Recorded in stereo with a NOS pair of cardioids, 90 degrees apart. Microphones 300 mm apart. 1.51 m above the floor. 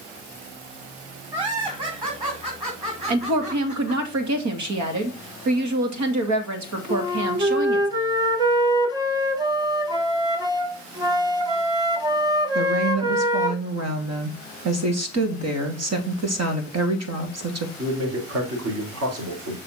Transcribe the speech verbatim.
And poor Pam could not forget him, she added, her usual tender reverence for poor Pam showing its... The rain that was falling around them, as they stood there, sent with the sound of every drop such a... It would make it practically impossible for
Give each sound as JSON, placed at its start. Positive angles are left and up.
{"t": 1.3, "sound": "laughter", "azimuth_deg": -15, "distance_m": 2.0}
{"t": 3.1, "sound": "a woman speaking", "azimuth_deg": -70, "distance_m": 2.0}
{"t": 6.9, "sound": "a flute", "azimuth_deg": -10, "distance_m": 1.8}
{"t": 12.6, "sound": "a woman speaking", "azimuth_deg": -60, "distance_m": 2.0}
{"t": 17.8, "sound": "a man speaking", "azimuth_deg": -55, "distance_m": 5.0}